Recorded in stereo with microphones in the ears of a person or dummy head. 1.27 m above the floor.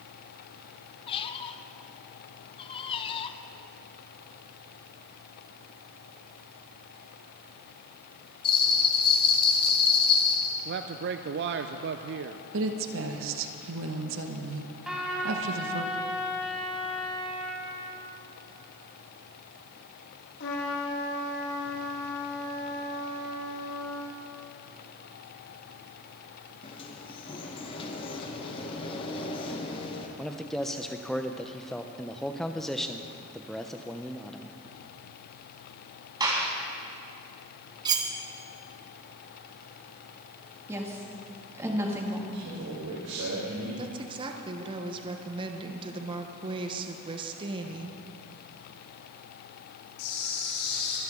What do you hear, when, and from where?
1.1 s a squeak: 30° left (ahead or behind), 0.6 m
8.4 s a bell: 25° left (ahead or behind), 1.3 m
10.7 s a man speaking: 55° right (ahead or behind), 0.5 m
12.5 s a woman speaking: 65° right (ahead or behind), 1.7 m
14.8 s a trumpet: 5° right (ahead or behind), 3.5 m
20.4 s a trumpet: 60° left (ahead or behind), 2.0 m
26.6 s a sliding door: 25° left (ahead or behind), 1.5 m
30.2 s a man speaking: 5° left (ahead or behind), 0.8 m
36.2 s a gunshot: 20° right (ahead or behind), 2.5 m
37.9 s cutlery clinking: 25° right (ahead or behind), 0.6 m
40.7 s a woman speaking: 15° right (ahead or behind), 1.9 m
42.3 s a man speaking: 85° right, 4 m
43.8 s a woman speaking: 30° right (ahead or behind), 1.1 m
50.0 s a camera shutter: 75° left (ahead or behind), 3.5 m